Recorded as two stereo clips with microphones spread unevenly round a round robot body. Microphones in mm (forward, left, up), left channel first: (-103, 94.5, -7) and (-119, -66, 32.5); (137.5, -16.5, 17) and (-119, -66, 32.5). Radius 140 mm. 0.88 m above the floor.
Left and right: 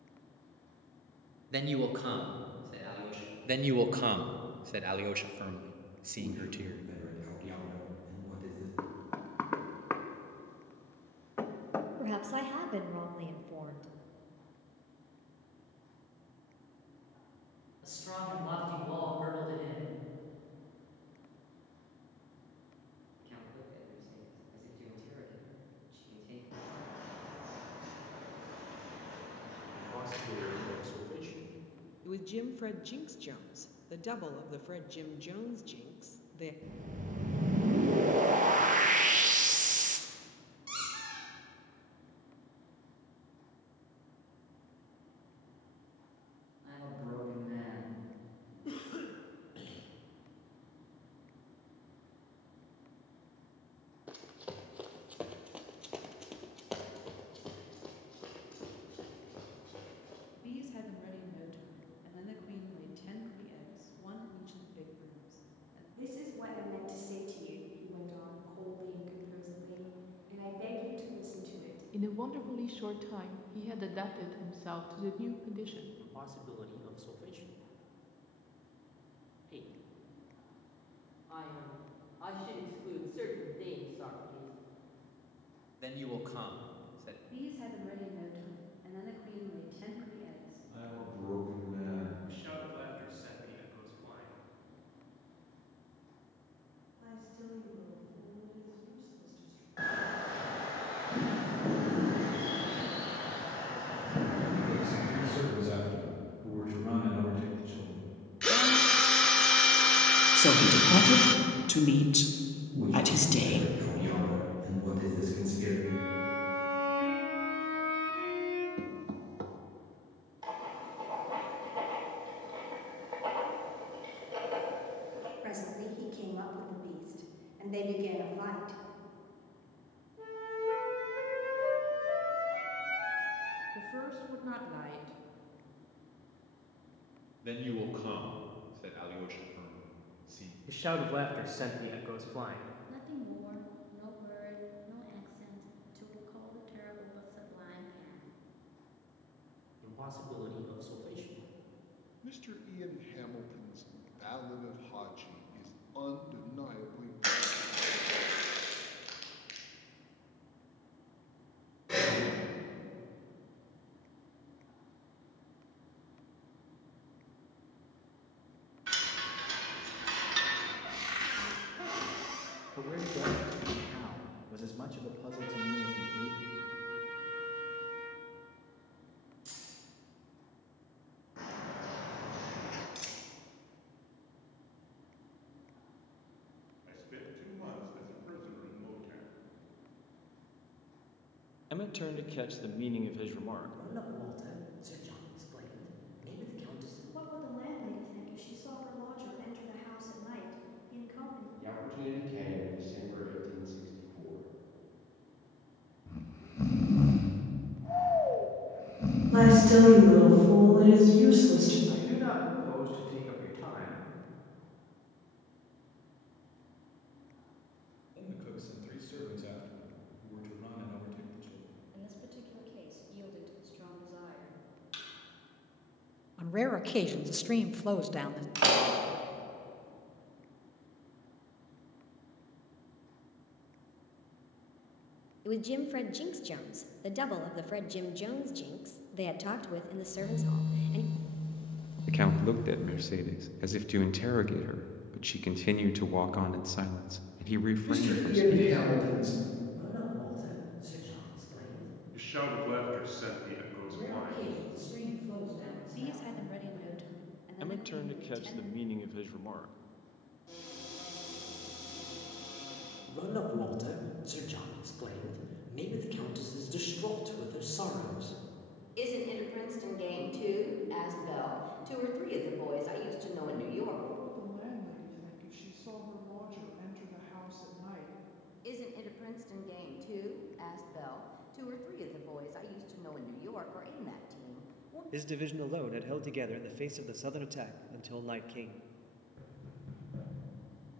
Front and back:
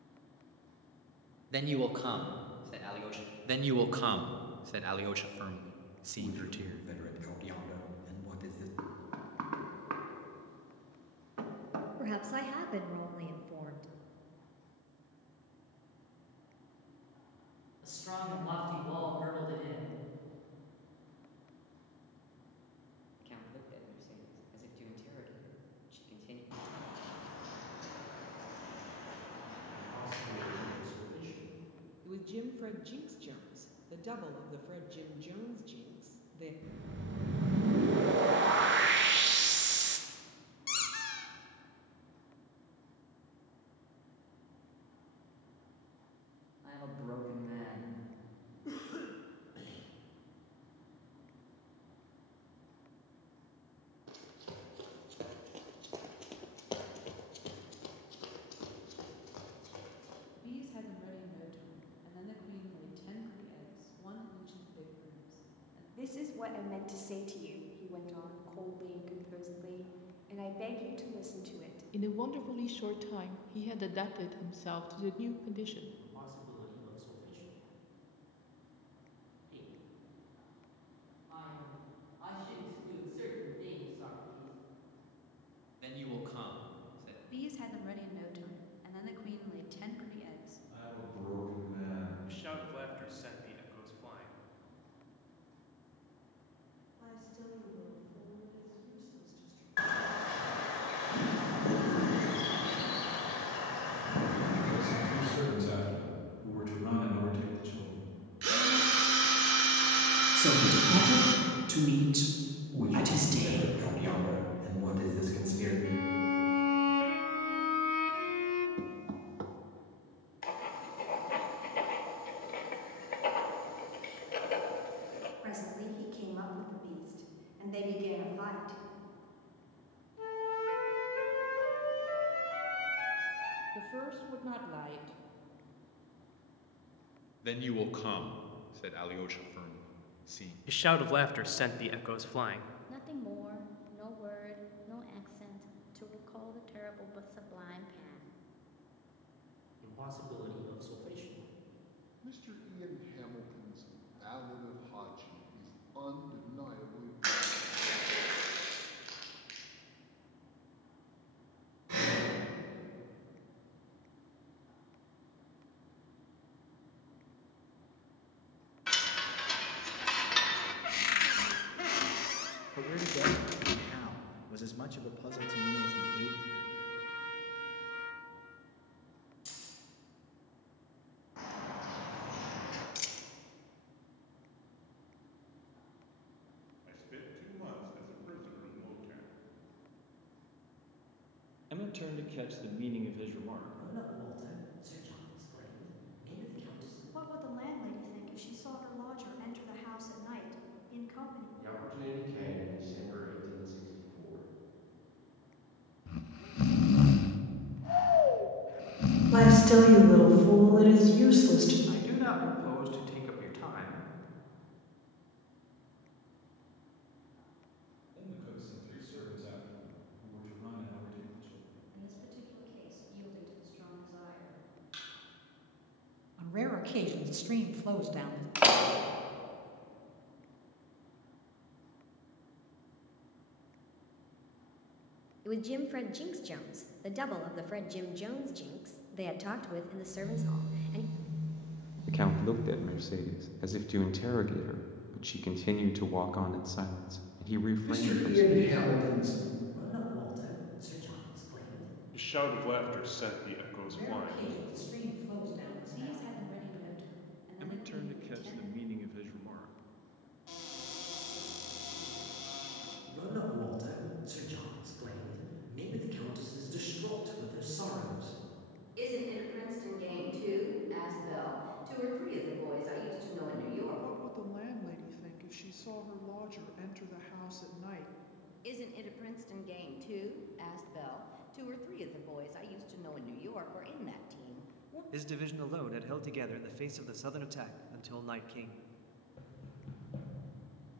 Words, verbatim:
"Then you will come," said Alyosha. "Then you will come," said Alyosha firmly, seeing her tears. Veteran Caldeano, and what is this? Perhaps I have been wrongly informed. A strong and lofty wall girdled it in. I can't believe it, Mercedes. As if to interrogate her, she continued. Impossible observation. It was Jim Fred Jinx Jones, the double of the Fred Jim Jones Jinx. The I am a broken man. The bees had been ready in no time, and then the queen laid ten pretty eggs, one each in the big rooms. And "This is what I meant to say to you," he went on, coldly and composedly, "and I beg you to listen to it." In a wonderfully short time, he had adapted himself to the new condition. Impossibility of salvation. eight. I, um, I should exclude certain things, Socrates. "Then you will come," said. The bees had been ready in no time, and then the queen laid ten pretty eggs. "I am a broken man." A shout of laughter sent the echoes flying. "Lie still, you little fool. It is useless to struggle." There are some few servants after you, who were to run and overtake the children. So he departed to meet Which at his day. Veteran Caldeano, and what is this conspiracy? Presently he came up with the beast, and they began a fight. The first would not light. "Then you will come," said Alyosha firmly, seeing. A shout of laughter sent the echoes flying. Nothing more, no word, no accent, to recall the terrible but sublime path. Impossibility of salvation. Mister Ian Hamilton's Ballad of Hachi is undeniably But where to go, and how, was as much of a puzzle to me as the eight. I spent two months as a prisoner in Motown. Emmett turned to catch the meaning of his remark. Grown up, Walter, Sir John explained. Name of the Countess. What would the landlady think if she saw her lodger enter the house at night, in company? The opportunity came in December eighteen sixty-four. "Lie still, you little fool. It is useless to—" I do not propose to take up your time. Then the cook sent three servants after you, who were to run and overtake the children. In this particular case, yielding to the strong desire. On rare occasions, a stream flows down the... It was Jim Fred Jinx Jones, the double of the Fred Jim Jones Jinx they had talked with in the servants' hall, and... The Count looked at Mercedes, as if to interrogate her, but she continued to walk on in silence, and he refrained Mister from Ian speaking. Hamilton's... Grown up, Walter, Sir John explained. A shout of laughter sent the echoes flying. On rare occasions, a stream flows down the spout. These had been ready in no time, and then Emmett turned to catch ten... the meaning of his remark. Grown up, Walter, Sir John explained. Maybe the Countess is distraught with her sorrows. Isn't in a Princeton gang, too? Asked Belle. Two or three of the boys I used to know in New York. What would the landlady think if she saw her lodger enter the house at night? Isn't it a Princeton gang, too? Asked Belle. Two or three of the boys I used to know in New York were in that team. His division alone had held together in the face of the Southern attack until night came.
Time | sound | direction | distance
1.5 | a man speaking | 120° right | 0.7 m
3.5 | a man speaking | 135° right | 0.7 m
6.2 | a man speaking | 35° right | 1.7 m
8.8 | knocking | 155° left | 0.9 m
12.0 | a woman speaking | 140° right | 0.7 m
17.8 | a man speaking | 65° left | 3.5 m
23.2 | a man speaking | 50° right | 2 m
26.5 | footsteps | 20° left | 1.3 m
29.8 | a man speaking | 175° left | 3.5 m
32.0 | a woman speaking | 120° left | 0.7 m
36.6 | a whoosh | 135° right | 0.8 m
40.7 | a squeak | 45° right | 0.9 m
46.6 | a man speaking | 90° right | 1.8 m
48.6 | a cough | 80° left | 0.6 m
54.1 | running footsteps | 165° right | 1.5 m
60.4 | a woman speaking | 80° left | 1.1 m
65.9 | a woman speaking | 80° right | 2 m
71.9 | a woman speaking | 10° left | 0.6 m
76.0 | a man speaking | 175° left | 2 m
81.3 | a man speaking | 165° left | 2 m
85.8 | a man speaking | 175° right | 1.7 m
87.2 | a woman speaking | 10° right | 1.3 m
90.7 | a man speaking | 120° right | 4 m
92.3 | a man speaking | 80° right | 2.5 m
97.0 | a woman speaking | 90° right | 4.5 m
99.8 | a bird | 5° left | 1.6 m
104.4 | a man speaking | 10° right | 2.5 m
108.4 | a drill | 160° left | 1.3 m
110.3 | a woman speaking | 130° left | 1.2 m
112.7 | a man speaking | 85° right | 5 m
115.8 | a violin | 50° right | 1.3 m
118.8 | knocking | 120° right | 0.7 m
120.4 | writing | 20° right | 0.9 m
125.4 | a woman speaking | 130° right | 2.5 m
130.2 | a flute | 20° right | 3 m
133.8 | a woman speaking | 100° right | 0.8 m
137.4 | a man speaking | 35° right | 0.9 m
140.7 | a man speaking | 15° right | 0.5 m
142.9 | a woman speaking | 75° right | 1.3 m
149.8 | a man speaking | 115° right | 2 m
152.2 | a man speaking | 115° left | 1.1 m
157.2 | crushing | 140° right | 2.5 m
161.9 | breathing | 170° left | 3.5 m
168.9 | a chime | 75° right | 1.1 m
170.8 | a cupboard door | 40° right | 0.5 m
172.8 | a man speaking | 5° left | 0.9 m
175.3 | a trumpet | 40° right | 1.1 m
179.4 | keys jangling | 60° right | 3.5 m
181.4 | footsteps | 45° left | 3 m
182.9 | a dropped coin | 30° right | 0.8 m
186.8 | a man speaking | 115° right | 2.5 m
191.7 | a man speaking | 125° left | 0.9 m
193.7 | a man speaking | 170° right | 3.5 m
197.1 | a woman speaking | 40° left | 1.8 m
201.6 | a man speaking | 140° right | 5 m
206.1 | snoring | 25° left | 0.5 m
209.3 | a woman speaking | 75° right | 4 m
211.9 | a man speaking | 15° left | 2 m
218.2 | a man speaking | 120° left | 3 m
221.9 | a woman speaking | 155° right | 1.6 m
224.9 | a thud | 135° left | 3.5 m
226.4 | a man speaking | 165° left | 0.9 m
228.6 | a door slam | 85° right | 1.4 m
235.4 | a woman speaking | 100° left | 0.6 m
240.0 | a phone buzzing | 135° left | 1.4 m
242.1 | a man speaking | 85° left | 0.5 m
247.8 | a man speaking | 65° left | 3 m
249.7 | a man speaking | 15° left | 4 m
252.1 | a man speaking | 60° right | 1.3 m
253.8 | a man speaking | 10° left | 3.5 m
255.9 | a woman speaking | 120° left | 1.7 m
257.6 | a man speaking | 140° left | 0.6 m
260.5 | a cupboard door | 5° left | 1.7 m
263.1 | a man speaking | 135° left | 2 m
269.0 | a woman speaking | 135° left | 3 m
274.0 | a woman speaking | 30° right | 1.1 m
278.6 | a woman speaking | 50° left | 0.8 m
285.1 | a man speaking | 150° right | 0.6 m
289.4 | knocking | 55° right | 1.7 m